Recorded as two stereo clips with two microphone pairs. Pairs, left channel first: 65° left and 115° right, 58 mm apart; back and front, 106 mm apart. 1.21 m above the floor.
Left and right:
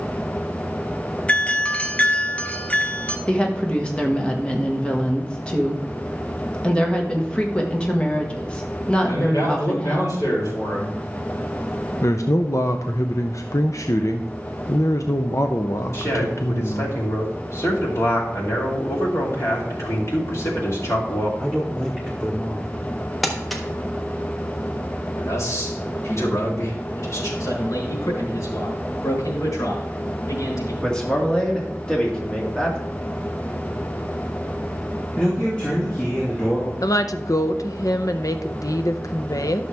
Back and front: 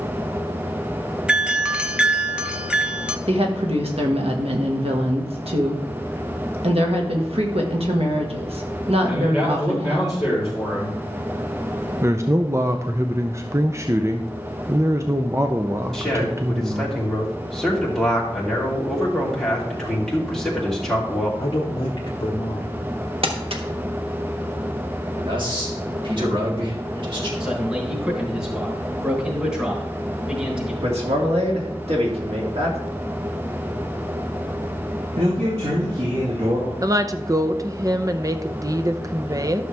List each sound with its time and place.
1.3 s a doorbell: 65° left, 0.6 m
3.3 s a woman speaking: 5° right, 1.5 m
9.0 s a man speaking: 70° left, 4 m
12.0 s a man speaking: 60° left, 0.5 m
15.9 s a man speaking: 95° left, 3 m
21.4 s a man speaking: 140° left, 1.2 m
23.2 s crumpling: 25° right, 1.2 m
25.2 s a man speaking: 40° left, 3.5 m
27.4 s a man speaking: 80° left, 4.5 m
30.8 s a man speaking: 10° right, 2.5 m
35.2 s a man speaking: 5° right, 2.5 m
36.8 s a woman speaking: 55° left, 0.6 m